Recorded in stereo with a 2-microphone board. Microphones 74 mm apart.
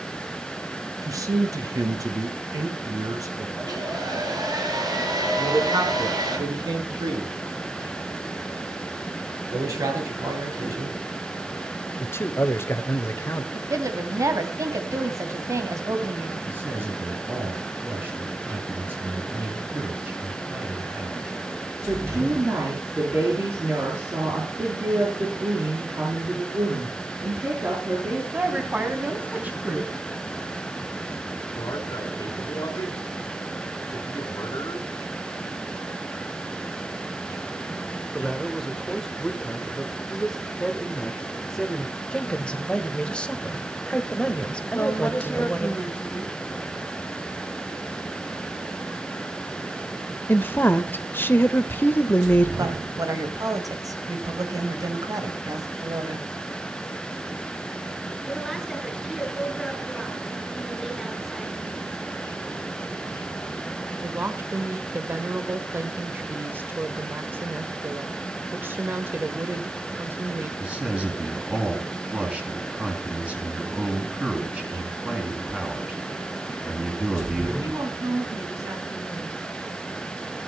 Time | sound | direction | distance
1.0 | a man speaking | 50° right (ahead or behind) | 4 m
3.6 | a hair dryer | 65° right (ahead or behind) | 4.5 m
5.4 | a man speaking | 75° right (ahead or behind) | 4.5 m
9.5 | a man speaking | 55° right (ahead or behind) | 7.5 m
12.0 | a man speaking | 35° left (ahead or behind) | 1.3 m
13.5 | a woman speaking | 45° right (ahead or behind) | 2.5 m
16.5 | a man speaking | 30° right (ahead or behind) | 5.5 m
21.9 | a woman speaking | 35° right (ahead or behind) | 6 m
28.3 | a woman speaking | 20° right (ahead or behind) | 3.5 m
31.6 | a man speaking | 45° left (ahead or behind) | 3.5 m
38.1 | a man speaking | 5° left (ahead or behind) | 1.3 m
42.1 | a woman speaking | 15° left (ahead or behind) | 1.6 m
44.7 | a woman speaking | 30° left (ahead or behind) | 2 m
50.3 | a woman speaking | 25° left (ahead or behind) | 0.9 m
52.6 | a woman speaking | 55° right (ahead or behind) | 2.5 m
58.2 | a woman speaking | centre (ahead or behind) | 4.5 m
64.0 | a woman speaking | 30° right (ahead or behind) | 1.2 m
70.6 | a man speaking | 15° right (ahead or behind) | 4.5 m
77.6 | a woman speaking | 50° right (ahead or behind) | 5 m